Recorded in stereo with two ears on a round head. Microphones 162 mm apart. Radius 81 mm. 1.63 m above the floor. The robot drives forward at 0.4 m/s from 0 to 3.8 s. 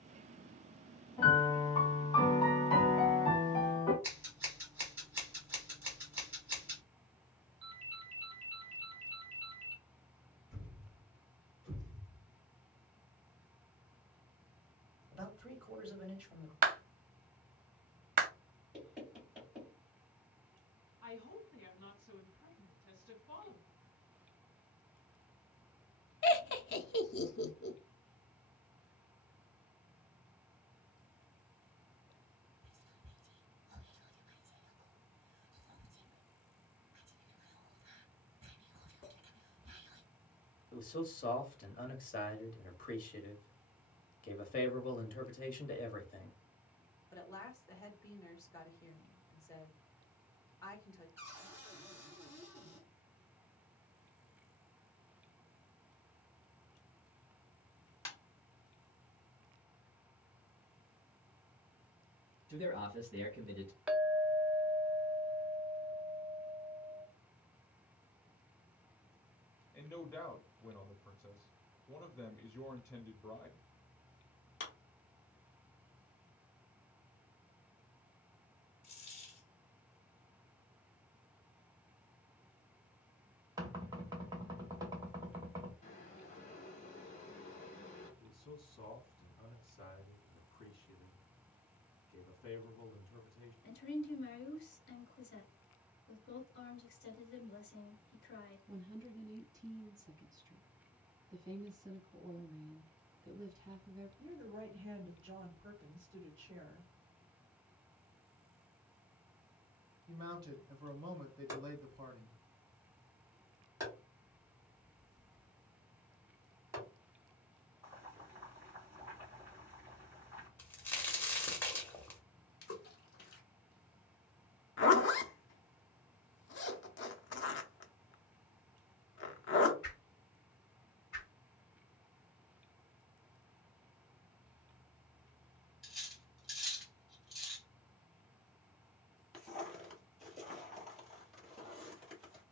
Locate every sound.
1.2 s a piano: 25° left (ahead or behind), 1.1 m
4.0 s scissors: 15° right (ahead or behind), 1.4 m
7.6 s a ringtone: 30° right (ahead or behind), 1.2 m
10.5 s a thud: 5° right (ahead or behind), 1.9 m
15.1 s a man speaking: 10° right (ahead or behind), 2.5 m
16.6 s a clap: 50° right (ahead or behind), 0.6 m
18.7 s knocking: 5° right (ahead or behind), 2.5 m
21.0 s a woman speaking: 15° right (ahead or behind), 2 m
26.2 s laughter: 60° left (ahead or behind), 0.5 m
32.6 s whispering: 35° right (ahead or behind), 1.1 m
39.0 s a clink: 55° left (ahead or behind), 1.5 m
40.7 s a man speaking: 50° left (ahead or behind), 1.1 m
47.1 s a woman speaking: 15° left (ahead or behind), 1.1 m
51.2 s a cupboard door: 15° right (ahead or behind), 1.9 m
58.0 s a ringtone: 20° left (ahead or behind), 1.4 m
62.5 s a man speaking: 10° right (ahead or behind), 1.9 m
63.9 s a clink: 5° right (ahead or behind), 0.6 m
69.7 s a man speaking: 10° left (ahead or behind), 0.6 m
74.6 s a clap: 60° left (ahead or behind), 1.2 m
78.8 s a dropped coin: 40° left (ahead or behind), 1.9 m
83.6 s knocking: 20° right (ahead or behind), 0.7 m
85.8 s boiling: 40° left (ahead or behind), 1.5 m
88.2 s a man speaking: 20° left (ahead or behind), 2.0 m
93.6 s a woman speaking: 65° left (ahead or behind), 1.3 m
98.7 s a woman speaking: 20° right (ahead or behind), 1.6 m
104.2 s a woman speaking: 25° right (ahead or behind), 0.9 m
110.1 s a man speaking: 25° right (ahead or behind), 1.5 m
111.5 s chopping: 15° right (ahead or behind), 2.5 m
117.8 s boiling: 15° right (ahead or behind), 2 m
120.6 s a crack: 10° left (ahead or behind), 0.8 m
122.6 s a splash: 60° left (ahead or behind), 1.1 m
124.8 s a zipper: 70° left (ahead or behind), 0.6 m
129.8 s a whoosh: 60° left (ahead or behind), 1.5 m
135.8 s cutlery clinking: centre (ahead or behind), 1.2 m
139.3 s footsteps: 5° left (ahead or behind), 1.7 m; by 142.4 s centre (ahead or behind), 2.5 m